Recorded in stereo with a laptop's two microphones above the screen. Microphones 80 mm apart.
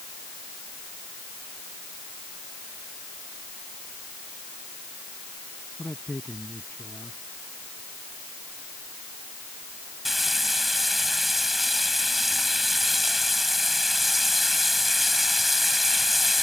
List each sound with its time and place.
5.8 s a man speaking: 25° left (ahead or behind)
10.1 s frying: centre (ahead or behind)